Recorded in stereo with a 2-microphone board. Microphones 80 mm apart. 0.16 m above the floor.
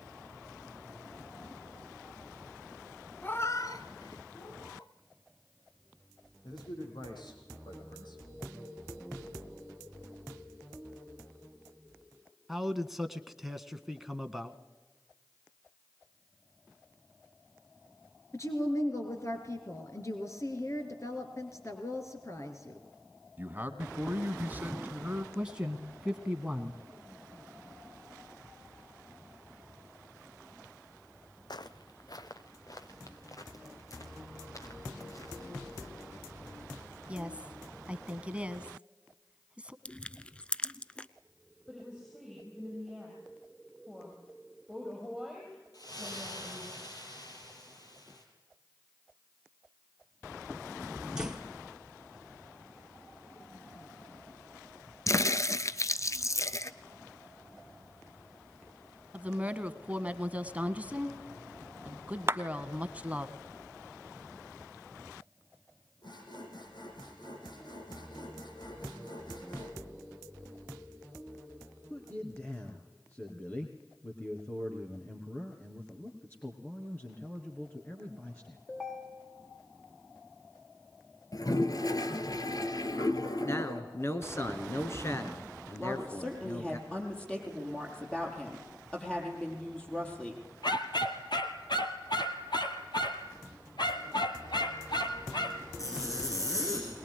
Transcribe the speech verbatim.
It is good advice by the prince. How did such a catastrophe come about? But you will mingle with our people, and you will see here developments that will surprise you. You have before you, he said to her. Question fifty-one. Yes, I think it is. His... But it was steady even in the air. For boat ahoy? Of the murder of poor Mademoiselle Stangerson? A good girl, much loved. Said Billy, with the authority of an emperor and with a look that spoke volumes intelligible to every bystander. Now, no sun, no shadow, and Robert therefore certainly no had unmistakable marks about him of having been used roughly.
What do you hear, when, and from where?
3.2 s a cat meowing: 25° left (ahead or behind), 0.7 m; by 4.9 s 75° left (ahead or behind), 2.5 m
6.4 s a man speaking: 80° left, 7.5 m
12.5 s a man speaking: 5° right (ahead or behind), 1.3 m
18.3 s a woman speaking: 40° left (ahead or behind), 2.5 m
23.4 s a man speaking: 25° right (ahead or behind), 1.2 m
25.4 s a man speaking: 10° right (ahead or behind), 1.2 m
31.5 s footsteps: 65° left (ahead or behind), 0.7 m; by 35.9 s 45° left (ahead or behind), 5 m
37.1 s a woman speaking: 15° right (ahead or behind), 1.1 m
39.9 s crushing: 15° left (ahead or behind), 0.6 m
41.7 s a woman speaking: centre (ahead or behind), 7 m
45.7 s a splash: 55° left (ahead or behind), 5 m
51.2 s a door slam: 10° right (ahead or behind), 2.5 m
55.1 s a crack: 45° left (ahead or behind), 0.6 m
59.1 s a woman speaking: 20° right (ahead or behind), 1.0 m
62.3 s a clap: 35° right (ahead or behind), 0.9 m
66.0 s sawing: 80° left, 5.5 m
71.9 s a man speaking: 30° left (ahead or behind), 3 m
78.7 s a ringtone: 15° left (ahead or behind), 6 m
81.3 s a toilet flushing: 60° left (ahead or behind), 1.5 m
83.4 s a man speaking: 35° left (ahead or behind), 2.5 m
85.8 s a woman speaking: 10° left (ahead or behind), 5 m
90.6 s a dog barking: 75° left (ahead or behind), 1.6 m
95.8 s a zipper: 45° left (ahead or behind), 6.5 m